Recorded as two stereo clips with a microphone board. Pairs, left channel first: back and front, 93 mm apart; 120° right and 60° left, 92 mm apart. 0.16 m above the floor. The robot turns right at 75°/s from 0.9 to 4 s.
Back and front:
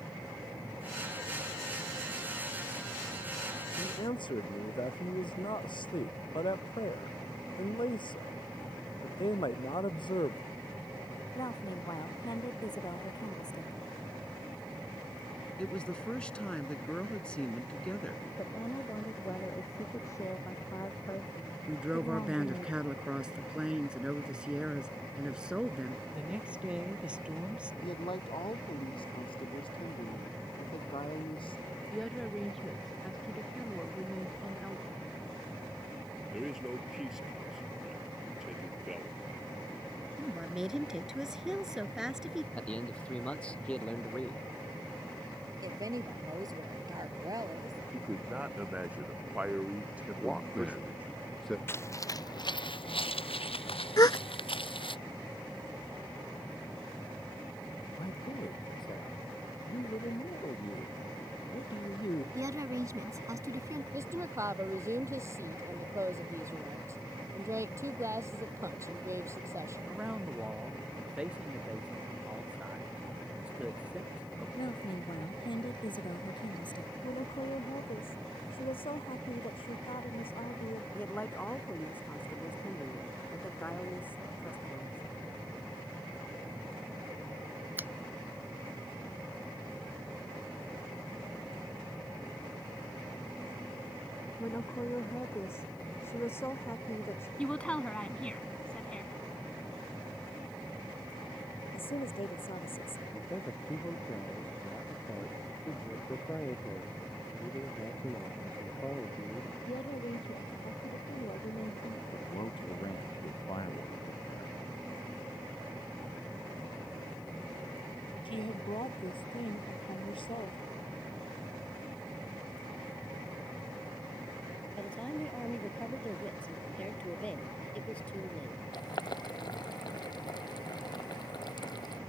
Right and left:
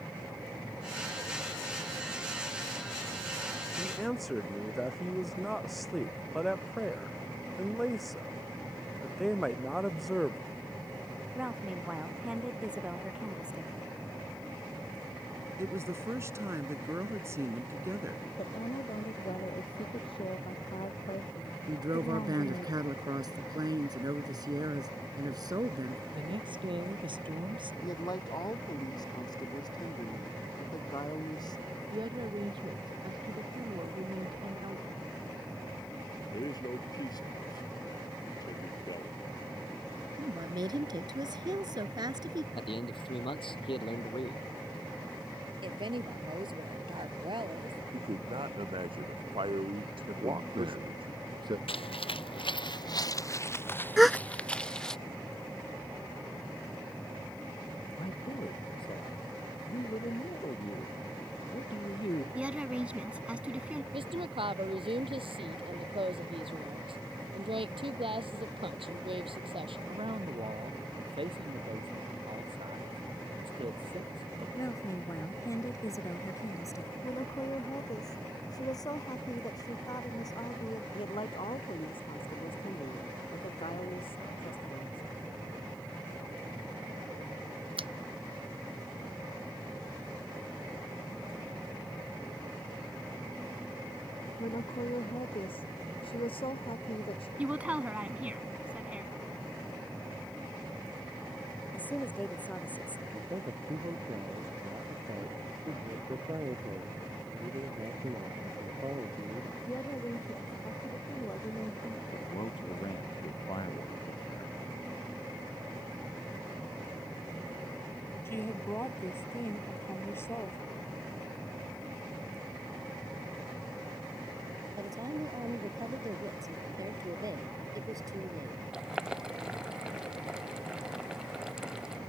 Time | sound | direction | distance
3.8 | a man speaking | 135° left | ?
11.3 | a woman speaking | 140° left | ?
15.6 | a woman speaking | 105° left | ?
18.4 | a woman speaking | 125° right | ?
21.7 | a woman speaking | 80° left | ?
26.1 | a woman speaking | 75° left | ?
27.8 | a man speaking | 160° right | ?
31.9 | a woman speaking | 90° left | ?
36.3 | a man speaking | 85° right | ?
40.2 | a woman speaking | 85° left | ?
42.5 | a man speaking | 105° right | ?
45.6 | a woman speaking | 45° left | ?
47.9 | a man speaking | 75° left | ?
50.2 | a man speaking | 95° left | ?
51.7 | footsteps | 115° right | ?
54.0 | a gasp | 150° left | ?
58.0 | a man speaking | 145° right | ?
62.4 | a woman speaking | 5° right | ?
63.9 | a woman speaking | 60° left | ?
69.9 | a man speaking | 75° left | ?
74.6 | a woman speaking | 165° right | ?
77.0 | a woman speaking | 165° right | ?
80.9 | a man speaking | 110° right | ?
87.8 | a finger snap | 70° left | ?
94.4 | a woman speaking | 115° right | ?
97.4 | a woman speaking | 115° left | ?
101.7 | a woman speaking | 170° left | ?
103.1 | a man speaking | 110° left | ?
109.7 | a woman speaking | straight behind | ?
112.1 | a man speaking | 150° right | ?
118.2 | a woman speaking | straight behind | ?
124.8 | a woman speaking | 105° left | ?
128.7 | boiling | 140° left | ?